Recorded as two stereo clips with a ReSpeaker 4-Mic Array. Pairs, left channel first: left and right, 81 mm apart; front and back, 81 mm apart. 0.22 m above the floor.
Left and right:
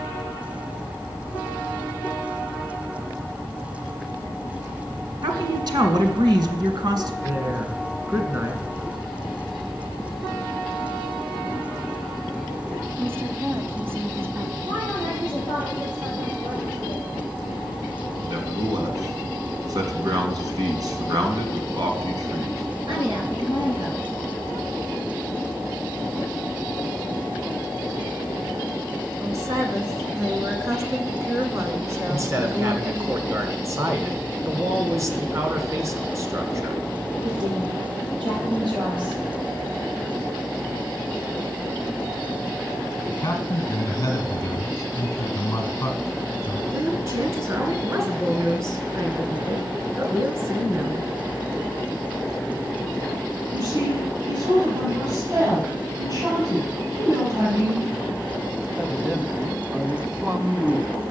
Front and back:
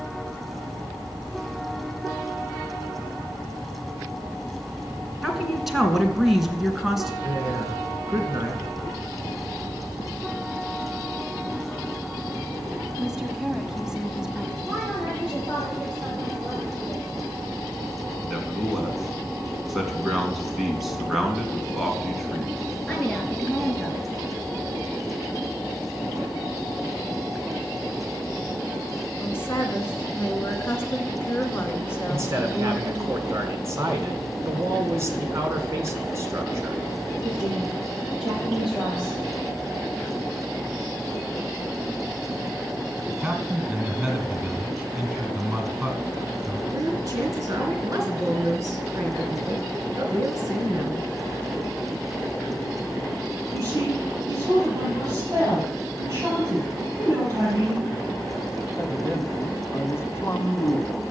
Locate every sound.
5.2 s a woman speaking: 95° right, 2.0 m
7.2 s a woman speaking: 140° right, 2.5 m
13.0 s a woman speaking: 105° right, 1.5 m
14.7 s a woman speaking: 90° right, 7.5 m
18.2 s a man speaking: 90° right, 2.5 m
22.9 s a woman speaking: 80° right, 4.5 m
29.2 s a woman speaking: 50° right, 2 m
32.1 s a man speaking: 130° right, 2.0 m
37.2 s a woman speaking: 90° right, 7 m
43.1 s a man speaking: 105° left, 1.7 m
46.7 s a woman speaking: 135° right, 3.5 m
53.5 s a woman speaking: 125° right, 6 m
58.8 s a man speaking: 30° right, 1.3 m